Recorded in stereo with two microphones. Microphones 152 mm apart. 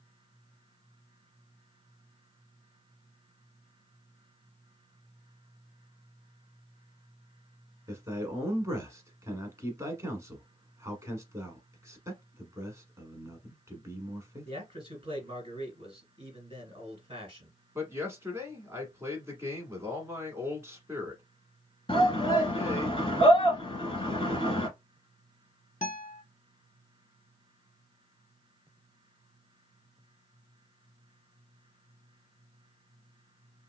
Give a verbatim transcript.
If thy own breast cannot keep thy counsel, how canst thou expect the breast of another to be more faithful? The actress who played Marguerite was even then old-fashioned. But yesterday I played the game with all my old spirit. Oh!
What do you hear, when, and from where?
7.9 s a man speaking: 20° right (ahead or behind), 1.0 m
14.4 s a man speaking: 35° right (ahead or behind), 2.0 m
17.8 s a man speaking: 20° right (ahead or behind), 1.3 m
21.9 s a shout: 35° left (ahead or behind), 1.8 m
25.8 s a guitar: 65° left (ahead or behind), 0.5 m